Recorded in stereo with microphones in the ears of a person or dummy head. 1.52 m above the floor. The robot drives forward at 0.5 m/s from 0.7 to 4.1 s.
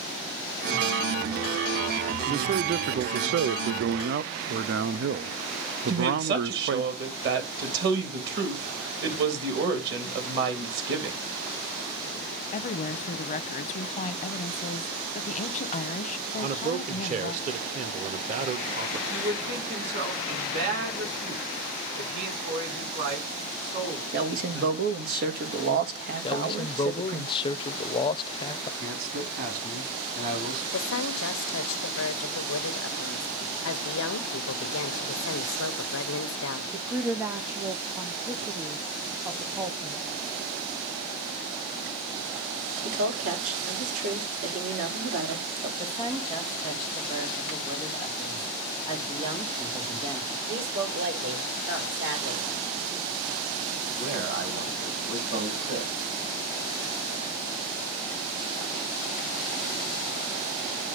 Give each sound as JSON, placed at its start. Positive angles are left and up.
{"t": 2.3, "sound": "a man speaking", "side_deg": -40, "distance_m": 0.8}
{"t": 5.9, "sound": "a woman speaking", "side_deg": -65, "distance_m": 3.0}
{"t": 12.5, "sound": "a woman speaking", "side_deg": 40, "distance_m": 0.7}
{"t": 16.4, "sound": "a man speaking", "side_deg": -45, "distance_m": 0.8}
{"t": 19.1, "sound": "a man speaking", "side_deg": -60, "distance_m": 8.0}
{"t": 24.1, "sound": "a man speaking", "side_deg": -50, "distance_m": 1.7}
{"t": 26.2, "sound": "a man speaking", "side_deg": 25, "distance_m": 0.5}
{"t": 28.8, "sound": "a man speaking", "side_deg": -55, "distance_m": 3.0}
{"t": 30.7, "sound": "a woman speaking", "side_deg": 70, "distance_m": 0.9}
{"t": 36.7, "sound": "a woman speaking", "side_deg": -15, "distance_m": 0.7}
{"t": 42.8, "sound": "a woman speaking", "side_deg": -85, "distance_m": 3.5}
{"t": 45.8, "sound": "a woman speaking", "side_deg": -35, "distance_m": 2.5}
{"t": 50.5, "sound": "a woman speaking", "side_deg": -80, "distance_m": 4.5}
{"t": 54.0, "sound": "a man speaking", "side_deg": -70, "distance_m": 7.5}